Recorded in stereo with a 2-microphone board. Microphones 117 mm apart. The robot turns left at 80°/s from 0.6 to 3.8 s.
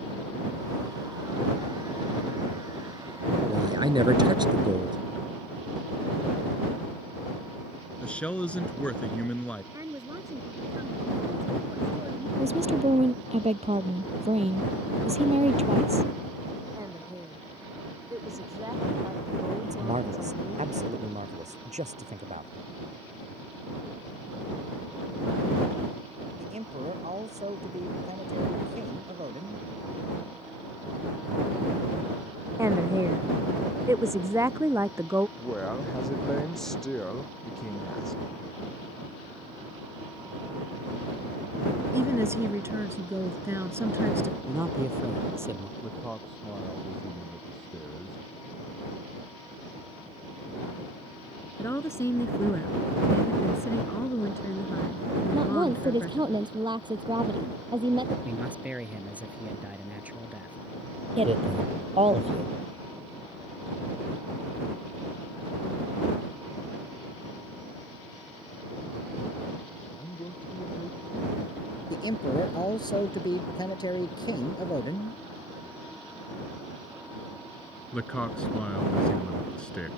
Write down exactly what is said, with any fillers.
Why, I never touched the gold. The shell isn't worth a human life. Was Mister Bowen, I beg pardon, Vrain, is he married twice? And again. It was exactly like the roads on marvelous. Absolutely marvelous. Just to think about. The Emperor also to be planetary king of Odin. And the hair. It was exactly like the goat. Well, has it lain still? The king asked. Even as he returns, he goes down, sometimes to... Do not be afraid, Sigma. The cock smiled as he went up the stairs. But all the same, they flew out. They had been sitting all the winter in the hive. Not once did his countenance relax its gravity, as he met the... We must bury him as if he had died a natural death. Get it, all of you. Emperor also to be planetary king of Odin. The cock smiled as he went up the stairs.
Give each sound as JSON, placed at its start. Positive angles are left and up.
{"t": 3.5, "sound": "a man speaking", "side_deg": -30}
{"t": 8.0, "sound": "a man speaking", "side_deg": 10}
{"t": 9.7, "sound": "a woman speaking", "side_deg": -30}
{"t": 12.4, "sound": "a woman speaking", "side_deg": -65}
{"t": 16.8, "sound": "a woman speaking", "side_deg": -30}
{"t": 19.6, "sound": "a man speaking", "side_deg": -75}
{"t": 26.4, "sound": "a man speaking", "side_deg": -70}
{"t": 32.6, "sound": "a woman speaking", "side_deg": -25}
{"t": 35.4, "sound": "a man speaking", "side_deg": 5}
{"t": 41.9, "sound": "a woman speaking", "side_deg": -25}
{"t": 44.5, "sound": "a man speaking", "side_deg": -20}
{"t": 45.8, "sound": "a man speaking", "side_deg": 5}
{"t": 51.6, "sound": "a woman speaking", "side_deg": 25}
{"t": 55.3, "sound": "a woman speaking", "side_deg": -40}
{"t": 58.2, "sound": "a man speaking", "side_deg": -10}
{"t": 61.2, "sound": "a woman speaking", "side_deg": -60}
{"t": 70.0, "sound": "a man speaking", "side_deg": 45}
{"t": 71.9, "sound": "a man speaking", "side_deg": 35}
{"t": 77.9, "sound": "a man speaking", "side_deg": 10}